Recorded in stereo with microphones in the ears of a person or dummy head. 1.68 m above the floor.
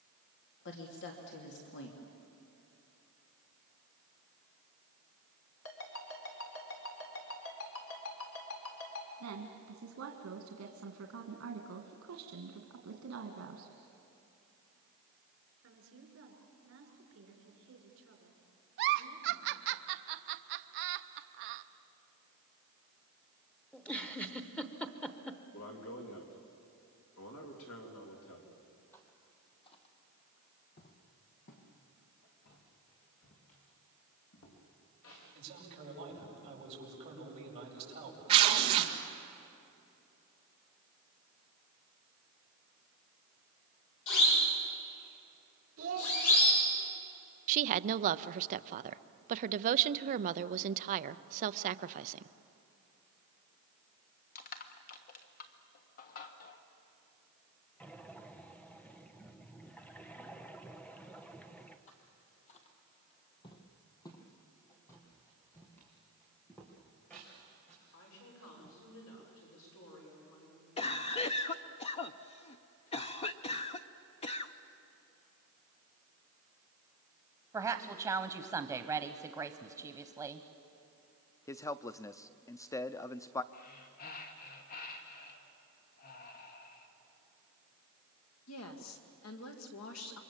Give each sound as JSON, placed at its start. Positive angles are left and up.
{"t": 0.7, "sound": "a woman speaking", "side_deg": 60, "distance_m": 2.5}
{"t": 5.7, "sound": "a ringtone", "side_deg": 80, "distance_m": 4.0}
{"t": 9.2, "sound": "a woman speaking", "side_deg": -85, "distance_m": 2.0}
{"t": 15.6, "sound": "a woman speaking", "side_deg": -75, "distance_m": 5.0}
{"t": 18.8, "sound": "a giggle", "side_deg": -60, "distance_m": 0.7}
{"t": 23.7, "sound": "a giggle", "side_deg": 10, "distance_m": 0.9}
{"t": 25.5, "sound": "a man speaking", "side_deg": 75, "distance_m": 3.5}
{"t": 28.9, "sound": "footsteps", "side_deg": 5, "distance_m": 2.5}
{"t": 35.4, "sound": "a man speaking", "side_deg": -40, "distance_m": 8.0}
{"t": 38.3, "sound": "tearing paper", "side_deg": -35, "distance_m": 1.9}
{"t": 44.1, "sound": "a siren", "side_deg": 60, "distance_m": 6.0}
{"t": 45.8, "sound": "a child speaking", "side_deg": -55, "distance_m": 5.0}
{"t": 47.5, "sound": "a woman speaking", "side_deg": -45, "distance_m": 0.7}
{"t": 54.4, "sound": "crushing", "side_deg": 40, "distance_m": 1.4}
{"t": 57.8, "sound": "breathing", "side_deg": 0, "distance_m": 1.1}
{"t": 61.9, "sound": "footsteps", "side_deg": 40, "distance_m": 2.5}
{"t": 67.9, "sound": "a woman speaking", "side_deg": 80, "distance_m": 6.5}
{"t": 70.8, "sound": "a cough", "side_deg": 35, "distance_m": 0.6}
{"t": 77.5, "sound": "a woman speaking", "side_deg": -5, "distance_m": 0.9}
{"t": 81.5, "sound": "a man speaking", "side_deg": 25, "distance_m": 0.6}
{"t": 83.5, "sound": "breathing", "side_deg": 45, "distance_m": 2.5}
{"t": 88.5, "sound": "a woman speaking", "side_deg": 80, "distance_m": 2.0}